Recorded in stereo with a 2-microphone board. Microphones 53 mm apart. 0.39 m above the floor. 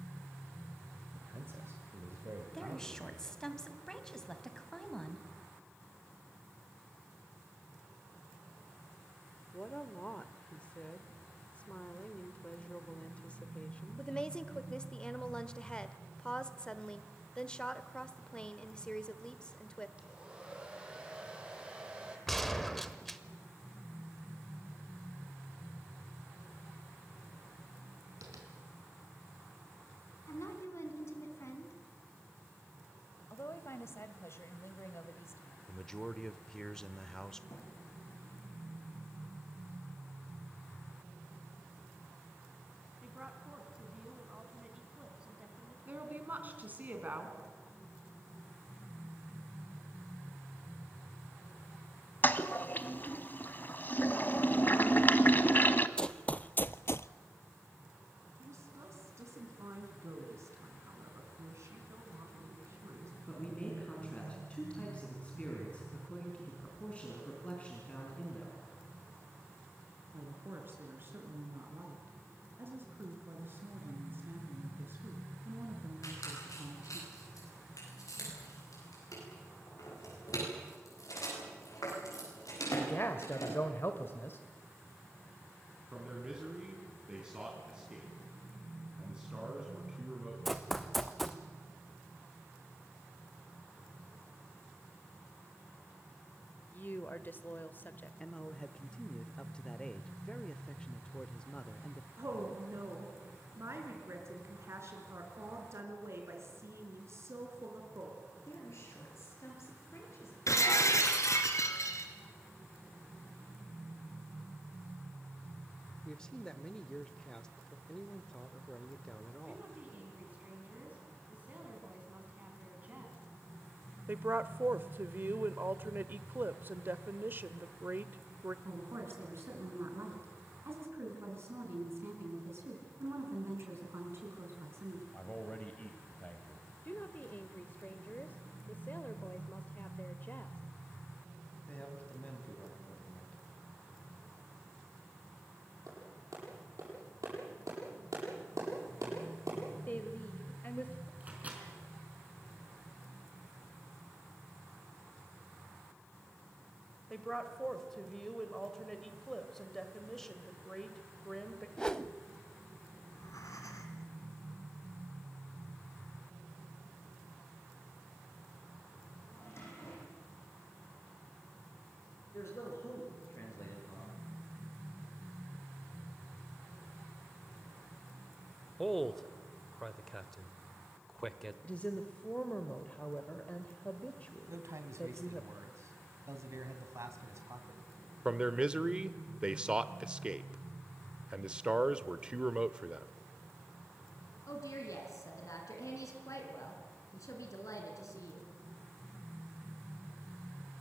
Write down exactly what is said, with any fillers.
Princess, who is very There are short stumps of branches left to climb on. What a lot, he said, smiling in pleasurable anticipation. With amazing quickness, the animal lunged ahead, paused suddenly, then shot across the plain in a series of leaps and twists. Am not you an intimate friend? Although I find a sad pleasure in lingering over these times. The majority of peers in the house. They brought forth to view an alternate eclipse of definite. There will be much to see about. At his own helplessness. From their misery, they sought escape, and the stars were too remote. You are disloyal subject. M O had continued up to that age, very affectionate toward his mother, and the Oh no, my regret and compassion are all done away by seeing you so full of hope. There are short stumps of branches. We have seen that many years passed before anyone thought of running it down at all. Don't be angry, strangers. The sailor boys must have their jet. They brought forth to view an alternate eclipse and definition the great brick. And of course, they were certainly not light, as is proved by the snorting and snapping of his hoop when one of them ventures upon too close proximity. I've already eaten, thank you. Do not be angry, strangers. The sailor boys must have their jet. They helped the men to run. And with they brought forth to view an alternate eclipse and definition the great grim picture. There's little hope, translated from. Hold! Cried the captain. Quick, it. It is in the former mode, however, and habitual. No time is wasted in words. Elzevir had the flask in his pocket. From their misery, they sought escape, and the stars were too remote for them. Oh dear, yes, said the doctor. Annie's quite well, and she'll be delighted to see you.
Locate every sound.
1.1 s a man speaking: 40° right (ahead or behind), 1.6 m; by 3.3 s 60° right (ahead or behind), 2.5 m
2.5 s a woman speaking: 10° left (ahead or behind), 2 m
9.5 s a woman speaking: 25° left (ahead or behind), 1.1 m
14.0 s a woman speaking: 15° left (ahead or behind), 1.2 m
20.0 s a hair dryer: 20° right (ahead or behind), 3 m
22.3 s a gunshot: 5° left (ahead or behind), 1.3 m
28.2 s tapping: 75° right (ahead or behind), 4.5 m
30.3 s a woman speaking: 55° left (ahead or behind), 3 m
33.3 s a woman speaking: 55° left (ahead or behind), 1.7 m
35.7 s a man speaking: 10° left (ahead or behind), 1.0 m
37.5 s a thud: 70° left (ahead or behind), 6.5 m
43.0 s a woman speaking: 15° right (ahead or behind), 3 m
45.9 s a woman speaking: 30° right (ahead or behind), 3.5 m
52.2 s a toilet flushing: 35° left (ahead or behind), 0.9 m
56.0 s running footsteps: 15° left (ahead or behind), 0.8 m; by 57.1 s 55° left (ahead or behind), 0.6 m
58.4 s a woman speaking: 60° right (ahead or behind), 4.5 m
63.3 s a man speaking: 20° left (ahead or behind), 4 m
70.1 s a woman speaking: 40° right (ahead or behind), 4.5 m
76.0 s a squeak: 90° left, 10 m
82.7 s a man speaking: 45° left (ahead or behind), 1.4 m
85.9 s a man speaking: 15° right (ahead or behind), 3.5 m
90.5 s running footsteps: centre (ahead or behind), 1.4 m
96.7 s a woman speaking: 35° left (ahead or behind), 1.1 m
98.2 s a man speaking: 20° left (ahead or behind), 0.8 m
102.2 s a woman speaking: 55° right (ahead or behind), 4.5 m
108.4 s a woman speaking: 55° left (ahead or behind), 7.5 m
110.5 s breaking glass: 65° left (ahead or behind), 2.5 m
116.0 s a man speaking: 15° left (ahead or behind), 0.8 m
119.5 s a woman speaking: 30° right (ahead or behind), 4 m
124.1 s a woman speaking: 40° right (ahead or behind), 1.0 m
128.7 s a woman speaking: 50° right (ahead or behind), 5 m
135.1 s a man speaking: 25° left (ahead or behind), 1.7 m
136.8 s a woman speaking: 35° left (ahead or behind), 1.1 m
141.7 s a man speaking: 25° left (ahead or behind), 3.5 m
145.9 s a clap: 75° right (ahead or behind), 9 m
149.9 s a woman speaking: 35° left (ahead or behind), 1.4 m
151.2 s a microwave: 25° right (ahead or behind), 4.5 m
157.1 s a woman speaking: 10° left (ahead or behind), 2 m
161.8 s a whoosh: 15° left (ahead or behind), 0.7 m
163.1 s breathing: 80° left, 2.5 m
169.3 s a drawer: 50° left (ahead or behind), 6.5 m
172.3 s a man speaking: 60° left (ahead or behind), 7 m
178.8 s a man speaking: 5° left (ahead or behind), 1.1 m
181.6 s a woman speaking: 25° left (ahead or behind), 1.3 m
184.5 s a man speaking: 60° right (ahead or behind), 2.5 m
188.2 s a man speaking: 20° right (ahead or behind), 0.9 m
194.5 s a woman speaking: 75° left (ahead or behind), 4 m